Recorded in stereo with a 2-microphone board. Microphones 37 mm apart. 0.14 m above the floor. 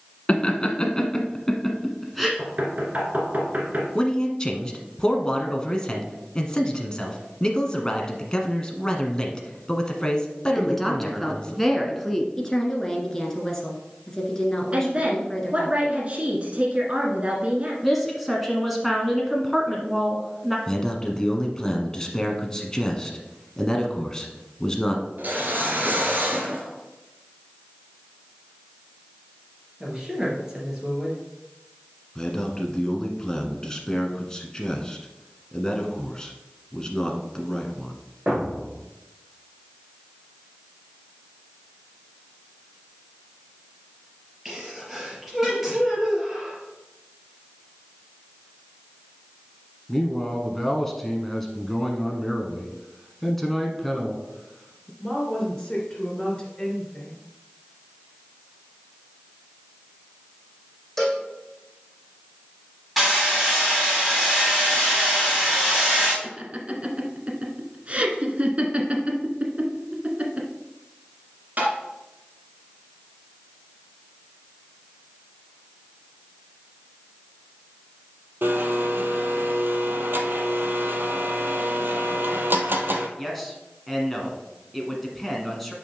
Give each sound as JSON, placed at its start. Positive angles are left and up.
{"t": 0.3, "sound": "laughter", "side_deg": 30, "distance_m": 1.2}
{"t": 2.4, "sound": "knocking", "side_deg": -50, "distance_m": 1.8}
{"t": 4.0, "sound": "a man speaking", "side_deg": 20, "distance_m": 1.1}
{"t": 10.6, "sound": "a woman speaking", "side_deg": 5, "distance_m": 1.3}
{"t": 12.4, "sound": "a woman speaking", "side_deg": 15, "distance_m": 1.5}
{"t": 14.7, "sound": "a woman speaking", "side_deg": -35, "distance_m": 1.5}
{"t": 17.8, "sound": "a woman speaking", "side_deg": -5, "distance_m": 1.1}
{"t": 20.7, "sound": "a man speaking", "side_deg": 15, "distance_m": 1.0}
{"t": 25.2, "sound": "a whoosh", "side_deg": -55, "distance_m": 2.5}
{"t": 29.8, "sound": "a man speaking", "side_deg": -15, "distance_m": 3.0}
{"t": 32.1, "sound": "a man speaking", "side_deg": 15, "distance_m": 1.3}
{"t": 38.3, "sound": "a thud", "side_deg": -35, "distance_m": 1.9}
{"t": 44.5, "sound": "a sneeze", "side_deg": -10, "distance_m": 3.5}
{"t": 49.9, "sound": "a man speaking", "side_deg": 5, "distance_m": 1.1}
{"t": 55.0, "sound": "a woman speaking", "side_deg": 25, "distance_m": 2.0}
{"t": 61.0, "sound": "a cowbell", "side_deg": 10, "distance_m": 2.0}
{"t": 63.0, "sound": "hammering", "side_deg": 0, "distance_m": 4.0}
{"t": 66.2, "sound": "laughter", "side_deg": -40, "distance_m": 1.4}
{"t": 71.6, "sound": "tapping", "side_deg": -50, "distance_m": 2.5}
{"t": 78.4, "sound": "a blender", "side_deg": -75, "distance_m": 0.8}
{"t": 83.2, "sound": "a man speaking", "side_deg": 0, "distance_m": 1.5}